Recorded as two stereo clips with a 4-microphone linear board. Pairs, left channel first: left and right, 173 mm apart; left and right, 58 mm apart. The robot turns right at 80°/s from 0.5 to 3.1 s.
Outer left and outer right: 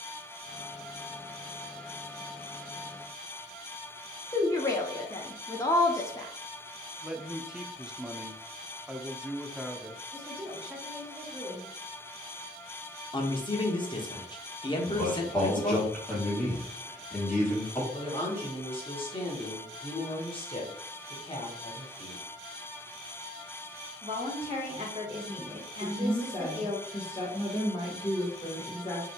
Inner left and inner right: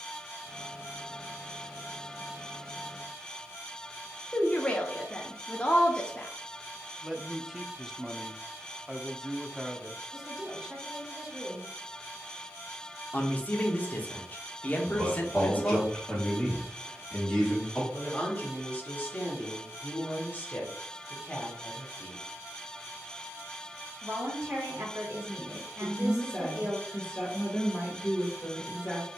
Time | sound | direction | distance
4.3 | a woman speaking | 20° left (ahead or behind) | 0.6 m
7.0 | a man speaking | 5° right (ahead or behind) | 0.6 m
10.1 | a woman speaking | 5° right (ahead or behind) | 2 m
13.1 | a man speaking | 30° left (ahead or behind) | 0.9 m
14.8 | a man speaking | 5° left (ahead or behind) | 1.4 m
17.9 | a woman speaking | 30° left (ahead or behind) | 1.4 m
24.0 | a woman speaking | 30° right (ahead or behind) | 1.7 m
25.8 | a woman speaking | 20° left (ahead or behind) | 1.7 m